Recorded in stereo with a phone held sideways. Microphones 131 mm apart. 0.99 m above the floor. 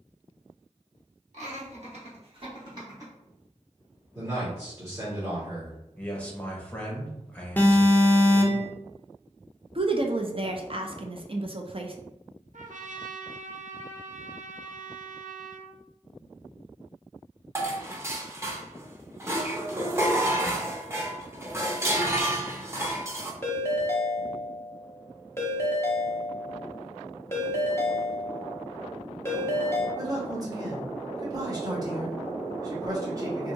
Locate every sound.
1.3 s laughter: 60° right (ahead or behind), 1.5 m; by 3.1 s 25° right (ahead or behind), 1.7 m
4.2 s a man speaking: 25° right (ahead or behind), 1.9 m
6.0 s a man speaking: 10° left (ahead or behind), 1.0 m
7.6 s an alarm: 15° left (ahead or behind), 0.6 m
9.8 s a woman speaking: 45° right (ahead or behind), 0.5 m
12.5 s a trumpet: 75° right (ahead or behind), 0.5 m
17.6 s dishes clattering: 20° right (ahead or behind), 0.6 m
23.4 s a ringtone: 20° left (ahead or behind), 0.8 m
30.0 s a man speaking: 30° right (ahead or behind), 1.6 m